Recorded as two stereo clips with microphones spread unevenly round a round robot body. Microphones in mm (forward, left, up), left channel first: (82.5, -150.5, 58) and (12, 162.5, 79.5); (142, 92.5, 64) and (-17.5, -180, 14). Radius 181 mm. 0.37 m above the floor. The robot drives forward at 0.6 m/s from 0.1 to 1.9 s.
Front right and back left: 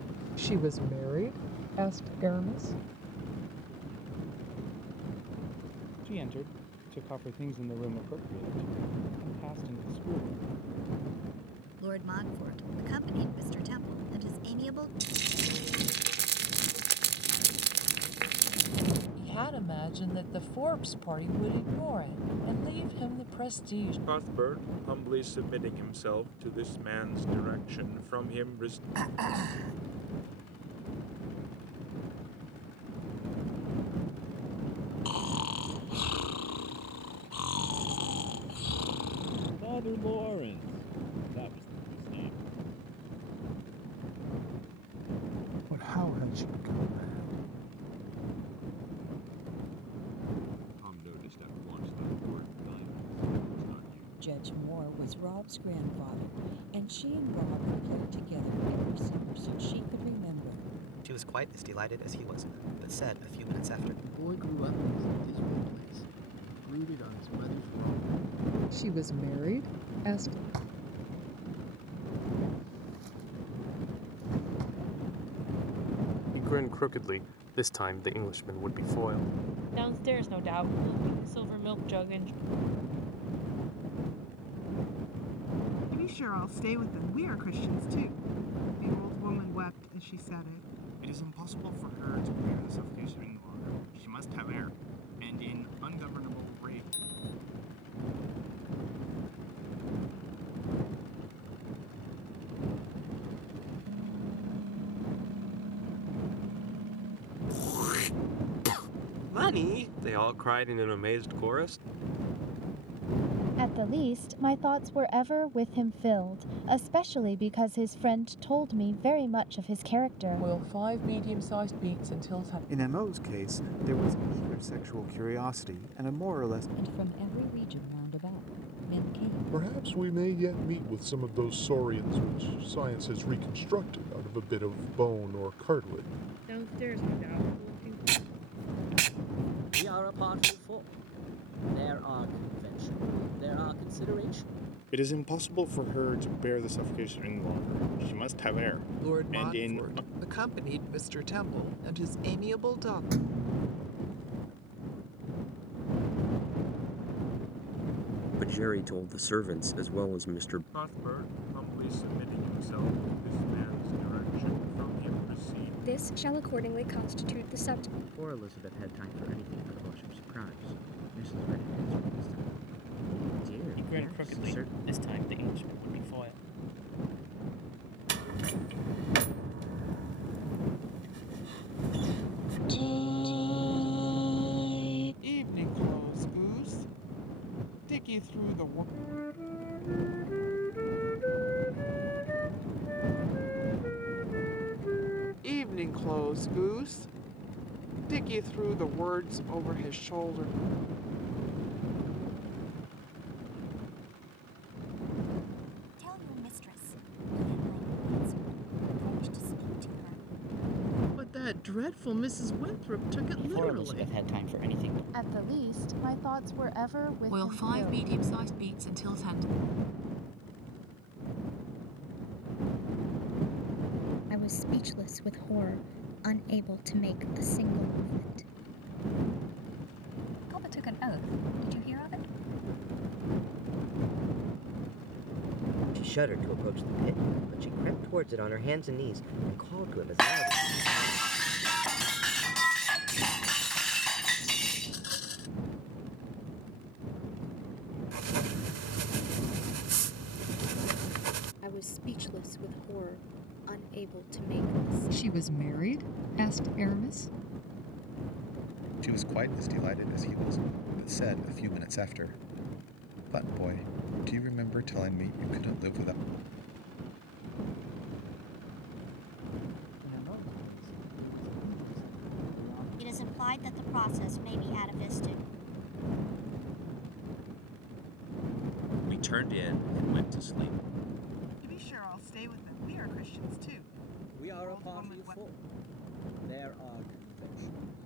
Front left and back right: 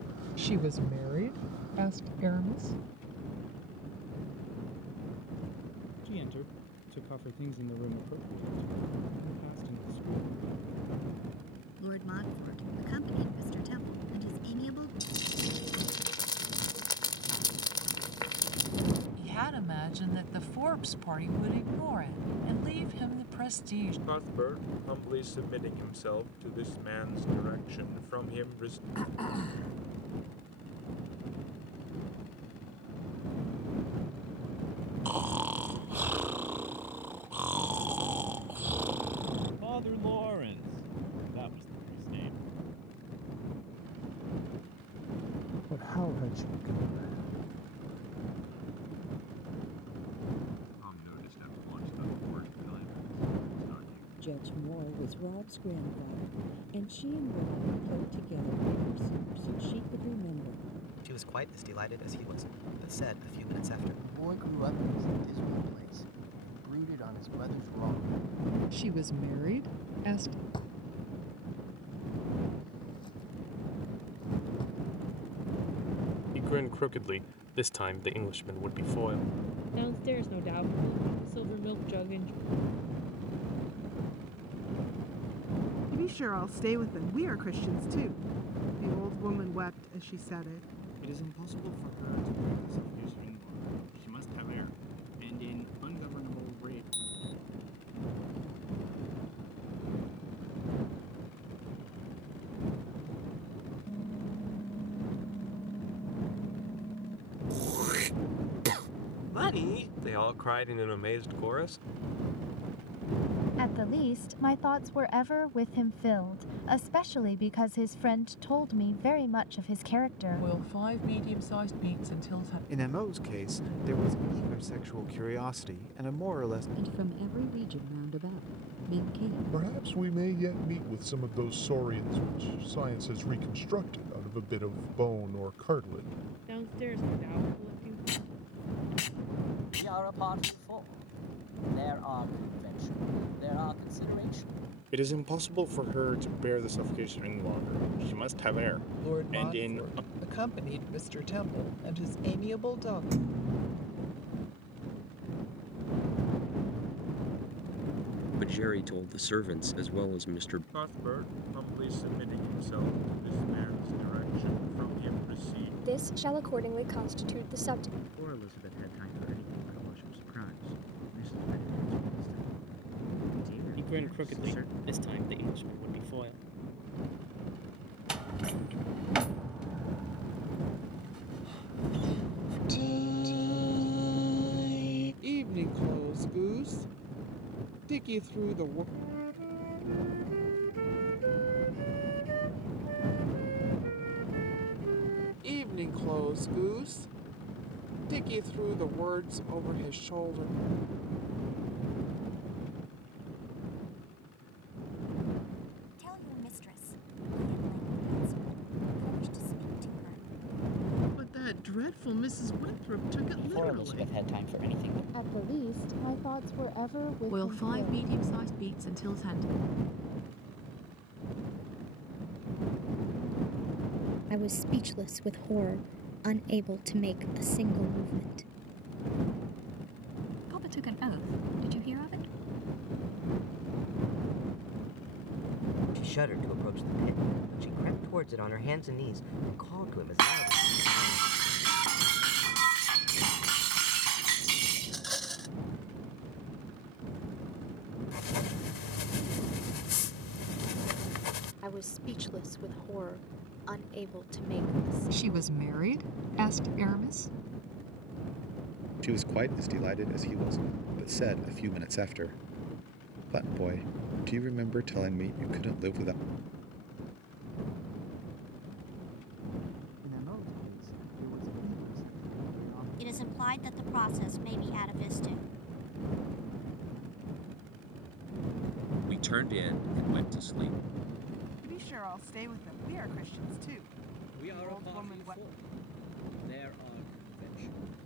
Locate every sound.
0.4 s a woman speaking: 175° right
6.0 s a man speaking: 10° left
11.8 s a woman speaking: 115° left
15.0 s frying: 145° left
19.2 s a woman speaking: 150° right
24.1 s a man speaking: 90° left
28.9 s throat clearing: 135° left
35.0 s snoring: 35° right
39.6 s a man speaking: 150° right
45.7 s a man speaking: 140° left
50.8 s a man speaking: 30° left
54.2 s a woman speaking: 130° left
61.0 s a man speaking: 95° left
64.0 s a man speaking: 135° right
68.7 s a woman speaking: 175° right
70.5 s a drawer: 140° left
76.3 s a man speaking: 10° right
79.8 s a woman speaking: 125° left
85.9 s a woman speaking: 40° right
91.0 s a man speaking: 135° left
96.9 s a bicycle bell: 10° right
103.9 s typing on a keyboard: 140° left
107.5 s throat clearing: 85° right
109.3 s a man speaking: 90° left
113.6 s a woman speaking: 30° left
120.4 s a woman speaking: 25° left
122.7 s a man speaking: straight behind
126.8 s a woman speaking: 75° right
129.5 s a man speaking: 175° left
136.5 s a woman speaking: 170° left
138.1 s tape being pulled: 115° left
139.7 s a man speaking: 50° left
144.9 s a man speaking: 105° right
149.0 s a woman speaking: 135° left
153.1 s a thud: 165° left
158.4 s a man speaking: 5° left
160.7 s a man speaking: 110° right
165.8 s a woman speaking: 70° right
168.0 s a man speaking: 15° left
173.8 s a man speaking: 70° right
178.1 s a door slam: 155° left
182.7 s singing: straight ahead
185.2 s a woman speaking: 60° right
188.9 s a flute: 160° right
195.4 s a woman speaking: 155° right
206.0 s a woman speaking: 75° left
211.2 s a woman speaking: 15° left
213.4 s a man speaking: 75° left
215.1 s a woman speaking: 135° left
217.3 s a woman speaking: 145° left
224.3 s a woman speaking: 55° right
230.5 s a woman speaking: 85° right
235.9 s a man speaking: 60° left
240.2 s breaking glass: 165° right
244.8 s a rattle: 30° right
248.1 s writing: 65° left
251.6 s a woman speaking: 40° right
255.1 s a woman speaking: 145° right
259.0 s a man speaking: 60° right
270.0 s a man speaking: 90° right
273.0 s a woman speaking: 10° right
279.1 s a man speaking: 90° right
281.6 s a woman speaking: 40° right
284.4 s a man speaking: 5° left